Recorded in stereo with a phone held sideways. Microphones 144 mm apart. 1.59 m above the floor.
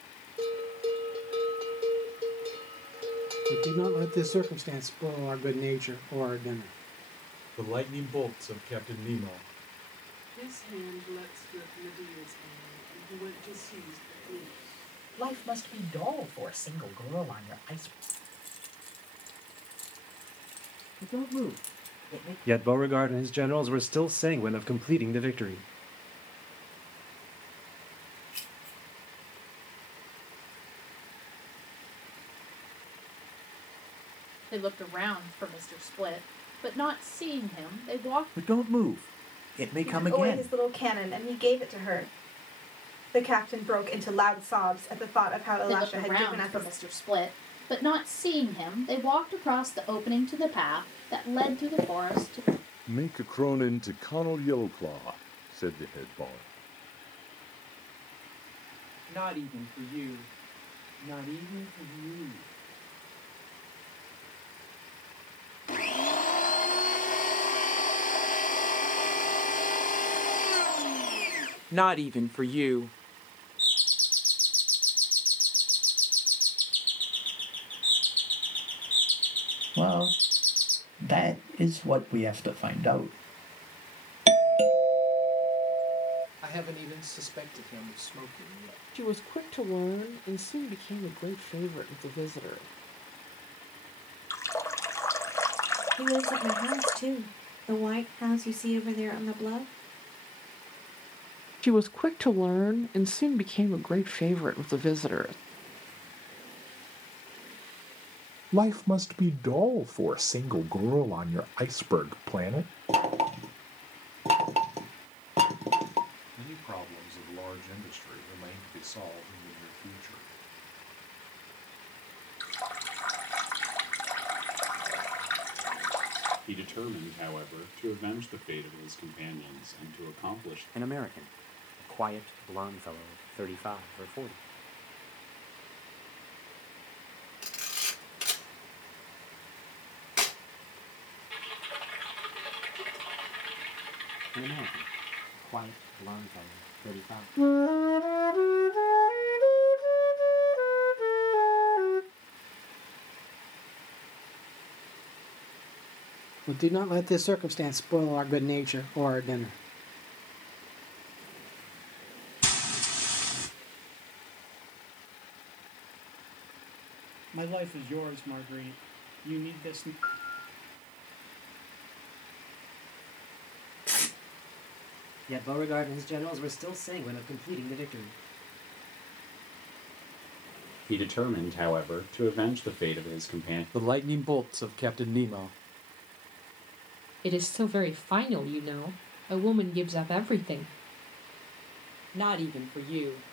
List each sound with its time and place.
0.4 s a bell: 40° right (ahead or behind), 2 m
3.5 s a man speaking: 20° right (ahead or behind), 1.5 m
7.6 s a man speaking: 5° right (ahead or behind), 4.5 m
10.4 s a woman speaking: 5° right (ahead or behind), 5 m
15.2 s a man speaking: 5° left (ahead or behind), 4.5 m
18.0 s keys jangling: 40° left (ahead or behind), 1.2 m
21.0 s a man speaking: 30° left (ahead or behind), 2.5 m
22.5 s a man speaking: 10° right (ahead or behind), 0.9 m
28.3 s keys jangling: 5° right (ahead or behind), 4.5 m
34.5 s a woman speaking: 5° right (ahead or behind), 3 m
38.4 s a man speaking: 15° right (ahead or behind), 0.8 m
39.9 s a woman speaking: 5° left (ahead or behind), 4.5 m
45.7 s a woman speaking: 25° left (ahead or behind), 4 m
51.4 s footsteps: 25° right (ahead or behind), 1.8 m; by 52.6 s 15° right (ahead or behind), 1.6 m
52.9 s a man speaking: 25° left (ahead or behind), 0.5 m
59.1 s a woman speaking: 10° right (ahead or behind), 2.5 m
65.7 s a blender: 65° left (ahead or behind), 0.6 m
71.7 s a woman speaking: centre (ahead or behind), 0.5 m
73.6 s a doorbell: 10° left (ahead or behind), 1.7 m
79.8 s a man speaking: 60° right (ahead or behind), 1.8 m
84.3 s a doorbell: 50° right (ahead or behind), 0.5 m
86.4 s a man speaking: 25° right (ahead or behind), 1.6 m
89.0 s a woman speaking: 45° left (ahead or behind), 0.9 m
94.3 s a running tap: 20° left (ahead or behind), 0.5 m
96.0 s a woman speaking: 5° left (ahead or behind), 3 m
101.6 s a woman speaking: 5° left (ahead or behind), 0.5 m
108.5 s a man speaking: 25° right (ahead or behind), 0.6 m
112.9 s knocking: 50° right (ahead or behind), 0.8 m
116.4 s a man speaking: 20° left (ahead or behind), 3 m
122.4 s a running tap: 15° left (ahead or behind), 1.2 m
126.5 s a man speaking: 65° right (ahead or behind), 1.6 m
130.8 s a man speaking: 15° right (ahead or behind), 0.8 m
137.4 s a camera shutter: 5° right (ahead or behind), 3.5 m
141.3 s typing on a keyboard: centre (ahead or behind), 2 m
144.3 s a man speaking: 40° left (ahead or behind), 1.6 m
147.4 s a flute: 30° left (ahead or behind), 0.6 m
156.5 s a man speaking: 25° left (ahead or behind), 0.9 m
162.4 s frying: 15° left (ahead or behind), 5 m
167.3 s a man speaking: 75° right (ahead or behind), 1.4 m
170.0 s a piano: 5° left (ahead or behind), 5.5 m
173.9 s tape being pulled: 10° left (ahead or behind), 2.5 m
175.3 s a man speaking: 25° left (ahead or behind), 2.5 m
180.9 s a man speaking: 25° left (ahead or behind), 1.6 m
183.7 s a man speaking: 30° right (ahead or behind), 0.8 m
187.2 s a woman speaking: 40° right (ahead or behind), 1.4 m
192.1 s a woman speaking: 40° right (ahead or behind), 1.4 m